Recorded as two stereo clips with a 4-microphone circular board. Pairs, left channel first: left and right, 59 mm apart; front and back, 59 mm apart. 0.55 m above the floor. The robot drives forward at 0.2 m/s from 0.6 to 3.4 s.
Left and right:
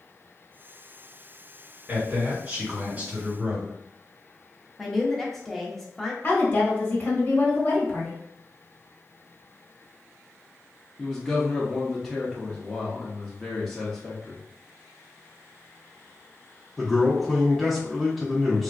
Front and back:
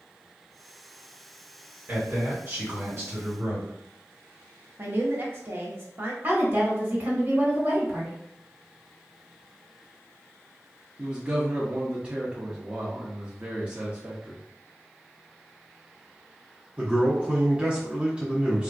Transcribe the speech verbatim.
At that, she glanced at her brother. By noon the next day, his fun... How the devil does he come to be one of the wedding party? He was governor of one of the territories a while and was very satisfactory. The girl, clinging desperately to the noose,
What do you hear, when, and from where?
1.9 s a man speaking: 140° right, 1.8 m; by 3.7 s 150° right, 2.0 m
4.8 s a woman speaking: 175° left, 0.9 m
6.2 s a woman speaking: 135° left, 1.2 m
11.0 s a man speaking: 160° left, 0.6 m
16.8 s a man speaking: straight behind, 0.8 m